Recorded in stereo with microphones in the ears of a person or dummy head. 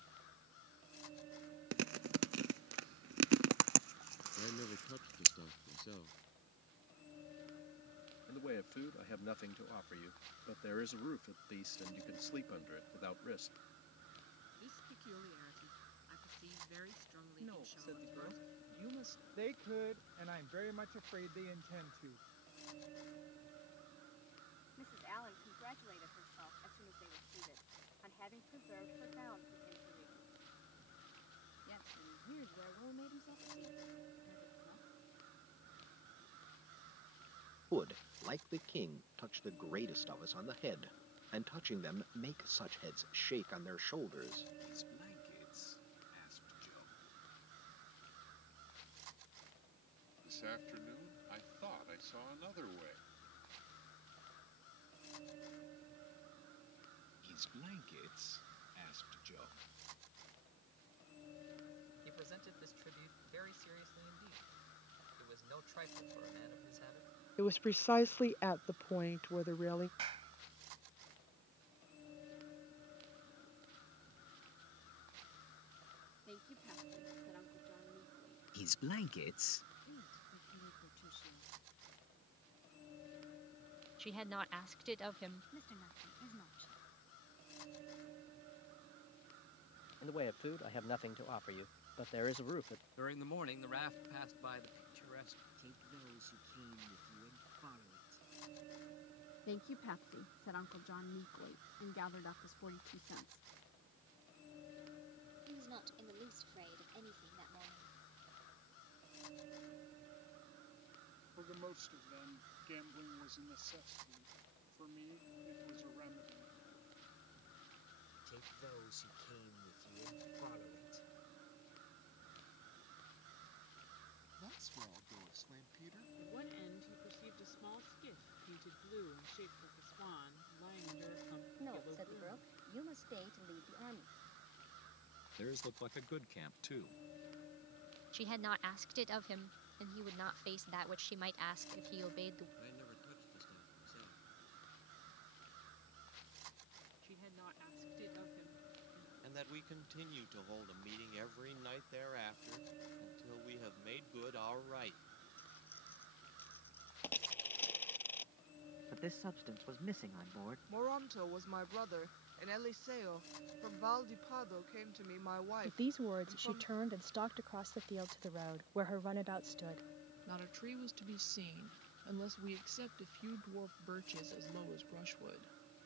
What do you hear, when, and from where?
1.7 s chewing: 70° right (ahead or behind)
4.4 s a man speaking: 25° left (ahead or behind)
8.3 s a man speaking: 65° left (ahead or behind)
14.6 s a woman speaking: 90° right
17.4 s a woman speaking: 75° right (ahead or behind)
19.4 s a woman speaking: 60° right (ahead or behind)
24.8 s a woman speaking: 10° left (ahead or behind)
31.7 s a woman speaking: 75° left (ahead or behind)
37.7 s a man speaking: 15° right (ahead or behind)
44.6 s a man speaking: 80° left
50.2 s a man speaking: 55° right (ahead or behind)
57.2 s a man speaking: 45° right (ahead or behind)
62.0 s a man speaking: 85° right
67.4 s a woman speaking: 10° left (ahead or behind)
70.0 s a clap: 30° right (ahead or behind)
76.3 s a woman speaking: 5° left (ahead or behind)
78.5 s a man speaking: 75° left (ahead or behind)
79.8 s a woman speaking: 75° left (ahead or behind)
84.0 s a woman speaking: centre (ahead or behind)
85.5 s a woman speaking: 10° left (ahead or behind)
90.0 s a man speaking: 35° left (ahead or behind)
93.0 s a man speaking: 75° left (ahead or behind)
95.6 s a man speaking: 15° right (ahead or behind)
99.5 s a woman speaking: 75° left (ahead or behind)
105.5 s a woman speaking: 30° right (ahead or behind)
111.4 s a man speaking: 35° right (ahead or behind)
118.3 s a man speaking: 70° left (ahead or behind)
124.4 s a man speaking: 20° right (ahead or behind)
126.2 s a woman speaking: 70° left (ahead or behind)
131.6 s a woman speaking: 20° right (ahead or behind)
135.4 s a man speaking: 60° left (ahead or behind)
138.1 s a woman speaking: 75° right (ahead or behind)
142.6 s a man speaking: 55° left (ahead or behind)
147.0 s a woman speaking: 80° right
149.2 s a man speaking: 55° right (ahead or behind)
155.4 s a dropped coin: 10° left (ahead or behind)
158.9 s a man speaking: 10° right (ahead or behind)
160.7 s a woman speaking: 65° right (ahead or behind)
165.6 s a woman speaking: 25° right (ahead or behind)
170.3 s a woman speaking: 55° right (ahead or behind)